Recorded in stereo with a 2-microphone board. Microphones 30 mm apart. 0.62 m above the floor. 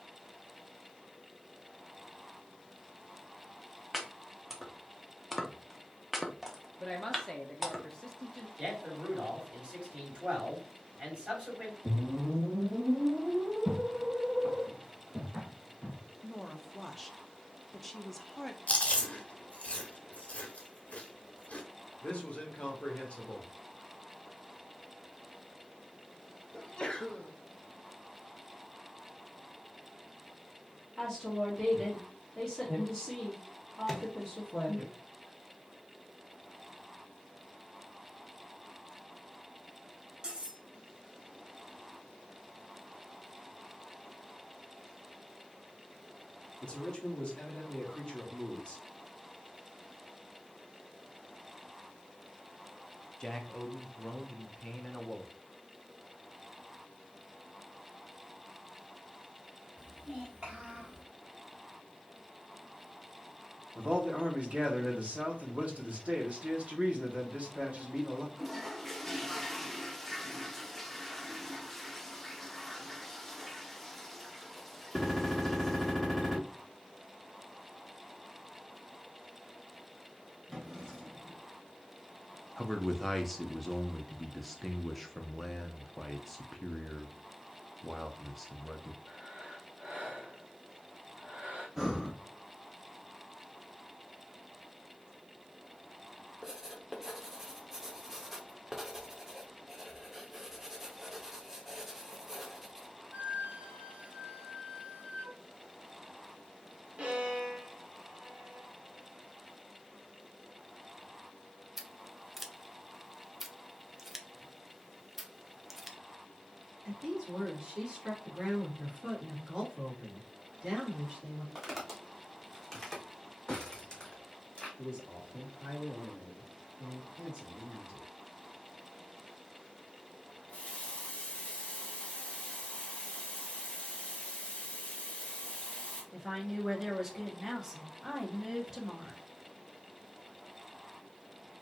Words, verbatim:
But I must say that your persistent death of Rudolph in sixteen twelve and subsequent... Nora flushed, but she was hard. This was incomprehensible. As to Lord David, they sent him to sea, off the coast of Flanders. Sir Richmond was evidently a creature of moods. Jack Odin groaned in pain and awoke. With all the armies gathered at the south and west of the state, it stands to reason that that dispatches meet a lot. Covered with ice, it was only to be distinguished from land by its superior wildness and rugged. At these words, she struck the ground with her foot and a gulf opened, down which they went. It was often highly ornamented and handsomely mounted. If I knew where there was good mousing, I'd move tomorrow.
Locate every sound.
3.9 s chopping: 5° right (ahead or behind), 0.9 m
6.8 s a woman speaking: 20° left (ahead or behind), 0.6 m
8.6 s a man speaking: 30° right (ahead or behind), 3 m
11.8 s a whoosh: 30° right (ahead or behind), 1.3 m
13.7 s footsteps: 20° right (ahead or behind), 1.4 m; by 16.0 s 45° right (ahead or behind), 2.5 m
16.2 s a woman speaking: 5° left (ahead or behind), 0.7 m
18.7 s chewing: 50° left (ahead or behind), 0.9 m
22.0 s a man speaking: 45° left (ahead or behind), 1.2 m
26.5 s a sneeze: 30° left (ahead or behind), 0.8 m
31.0 s a woman speaking: 5° right (ahead or behind), 1.2 m
33.9 s a microwave: centre (ahead or behind), 0.8 m
40.2 s cutlery clinking: 25° right (ahead or behind), 1.9 m
46.6 s a man speaking: 30° left (ahead or behind), 1.6 m
53.2 s a man speaking: 20° left (ahead or behind), 0.7 m
59.8 s a child speaking: 30° right (ahead or behind), 2.5 m
63.8 s a man speaking: 50° right (ahead or behind), 2 m
68.4 s a toilet flushing: 5° left (ahead or behind), 0.7 m
75.0 s a gunshot: 5° right (ahead or behind), 1.8 m
80.5 s a drawer: centre (ahead or behind), 2.5 m
82.6 s a man speaking: centre (ahead or behind), 0.5 m
89.1 s breathing: 35° right (ahead or behind), 1.9 m
91.8 s breathing: 10° right (ahead or behind), 1.4 m
96.4 s writing: 15° right (ahead or behind), 1.0 m
103.1 s a flute: 80° right, 1.1 m
107.0 s a violin: 40° right (ahead or behind), 1.2 m
111.8 s scissors: 10° right (ahead or behind), 0.6 m
116.8 s a woman speaking: 20° right (ahead or behind), 2 m
121.5 s footsteps: 10° right (ahead or behind), 1.9 m; by 124.7 s 40° left (ahead or behind), 2.0 m
124.8 s a man speaking: 25° right (ahead or behind), 2.5 m
130.5 s a running tap: 45° left (ahead or behind), 1.3 m
136.1 s a woman speaking: 15° right (ahead or behind), 1.1 m